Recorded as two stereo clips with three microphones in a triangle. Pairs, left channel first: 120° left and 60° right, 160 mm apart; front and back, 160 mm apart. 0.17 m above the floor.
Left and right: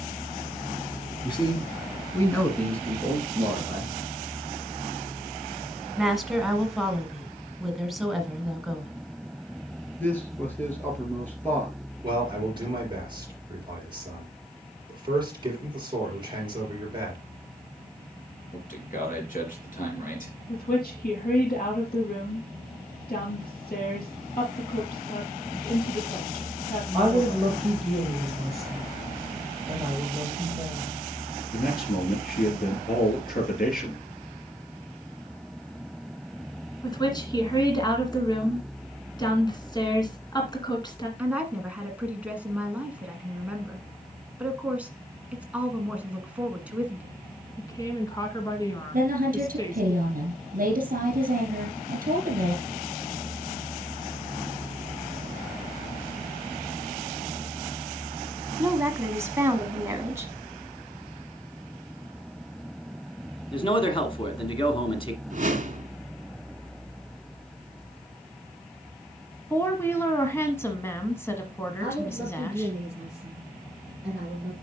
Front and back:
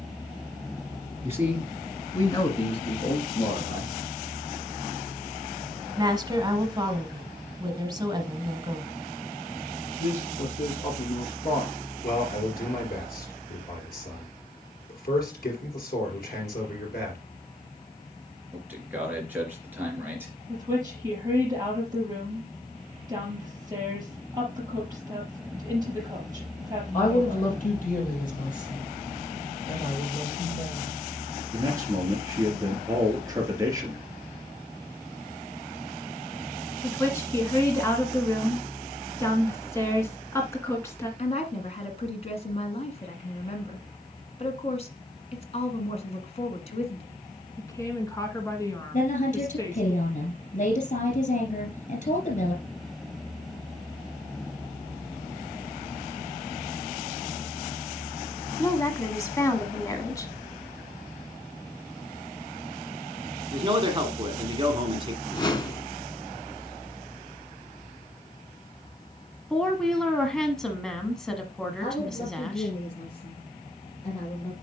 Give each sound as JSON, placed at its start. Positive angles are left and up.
{"t": 1.2, "sound": "a man speaking", "azimuth_deg": 130, "distance_m": 1.8}
{"t": 6.0, "sound": "a woman speaking", "azimuth_deg": -150, "distance_m": 1.2}
{"t": 10.0, "sound": "a man speaking", "azimuth_deg": 40, "distance_m": 3.0}
{"t": 12.0, "sound": "a man speaking", "azimuth_deg": 0, "distance_m": 4.0}
{"t": 18.5, "sound": "a man speaking", "azimuth_deg": 105, "distance_m": 3.5}
{"t": 20.5, "sound": "a woman speaking", "azimuth_deg": 115, "distance_m": 4.5}
{"t": 26.9, "sound": "a woman speaking", "azimuth_deg": 30, "distance_m": 4.5}
{"t": 31.5, "sound": "a man speaking", "azimuth_deg": 115, "distance_m": 3.0}
{"t": 36.8, "sound": "a woman speaking", "azimuth_deg": 65, "distance_m": 2.5}
{"t": 41.2, "sound": "a woman speaking", "azimuth_deg": 20, "distance_m": 1.5}
{"t": 47.6, "sound": "a woman speaking", "azimuth_deg": 60, "distance_m": 1.7}
{"t": 48.9, "sound": "a woman speaking", "azimuth_deg": -35, "distance_m": 3.5}
{"t": 58.6, "sound": "a woman speaking", "azimuth_deg": -20, "distance_m": 1.0}
{"t": 63.5, "sound": "a man speaking", "azimuth_deg": 145, "distance_m": 1.4}
{"t": 65.3, "sound": "a whoosh", "azimuth_deg": -55, "distance_m": 0.7}
{"t": 69.5, "sound": "a woman speaking", "azimuth_deg": 80, "distance_m": 1.0}
{"t": 71.8, "sound": "a woman speaking", "azimuth_deg": 25, "distance_m": 3.0}